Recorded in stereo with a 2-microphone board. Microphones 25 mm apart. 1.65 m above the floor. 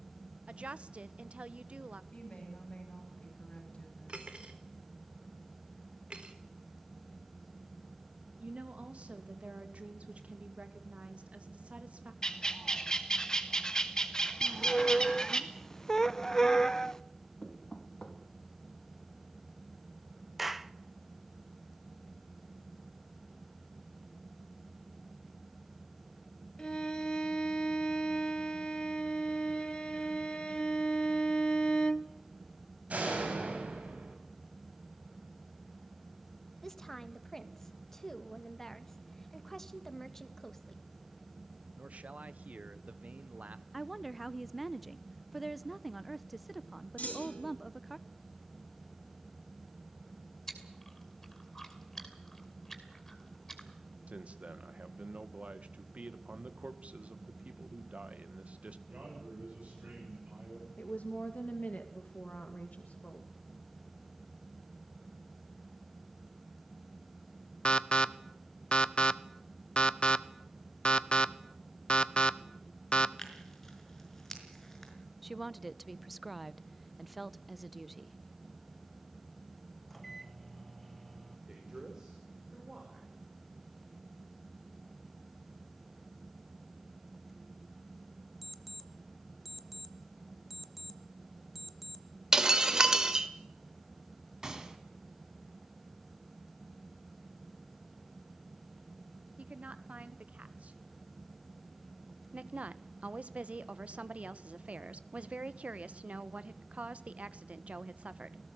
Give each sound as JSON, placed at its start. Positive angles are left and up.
{"t": 0.5, "sound": "a woman speaking", "side_deg": -55, "distance_m": 0.9}
{"t": 2.1, "sound": "a woman speaking", "side_deg": 50, "distance_m": 9.5}
{"t": 4.1, "sound": "cutlery clinking", "side_deg": -50, "distance_m": 3.5}
{"t": 8.4, "sound": "a woman speaking", "side_deg": -65, "distance_m": 2.5}
{"t": 12.2, "sound": "a bird", "side_deg": 30, "distance_m": 2.0}
{"t": 14.4, "sound": "a squeak", "side_deg": 20, "distance_m": 0.6}
{"t": 17.4, "sound": "knocking", "side_deg": 40, "distance_m": 2.5}
{"t": 20.4, "sound": "a clap", "side_deg": -5, "distance_m": 0.9}
{"t": 26.6, "sound": "a violin", "side_deg": 35, "distance_m": 1.4}
{"t": 32.9, "sound": "a door slam", "side_deg": -80, "distance_m": 6.5}
{"t": 36.6, "sound": "a woman speaking", "side_deg": 20, "distance_m": 1.4}
{"t": 41.8, "sound": "a man speaking", "side_deg": -85, "distance_m": 1.1}
{"t": 43.7, "sound": "a woman speaking", "side_deg": 0, "distance_m": 0.6}
{"t": 47.0, "sound": "a clunk", "side_deg": 85, "distance_m": 4.5}
{"t": 50.5, "sound": "chewing", "side_deg": 15, "distance_m": 5.5}
{"t": 54.1, "sound": "a man speaking", "side_deg": -65, "distance_m": 1.7}
{"t": 58.9, "sound": "a man speaking", "side_deg": -70, "distance_m": 10.0}
{"t": 60.8, "sound": "a woman speaking", "side_deg": 80, "distance_m": 2.0}
{"t": 67.7, "sound": "an alarm", "side_deg": 45, "distance_m": 0.8}
{"t": 73.2, "sound": "tearing paper", "side_deg": 10, "distance_m": 5.0}
{"t": 75.2, "sound": "a woman speaking", "side_deg": 0, "distance_m": 0.7}
{"t": 79.9, "sound": "a microwave", "side_deg": 5, "distance_m": 1.7}
{"t": 81.5, "sound": "a man speaking", "side_deg": -25, "distance_m": 4.5}
{"t": 88.4, "sound": "an alarm clock", "side_deg": 0, "distance_m": 1.2}
{"t": 92.3, "sound": "breaking glass", "side_deg": -25, "distance_m": 1.6}
{"t": 94.4, "sound": "a gunshot", "side_deg": -25, "distance_m": 2.5}
{"t": 99.4, "sound": "a woman speaking", "side_deg": -75, "distance_m": 1.3}
{"t": 102.3, "sound": "a woman speaking", "side_deg": -65, "distance_m": 1.2}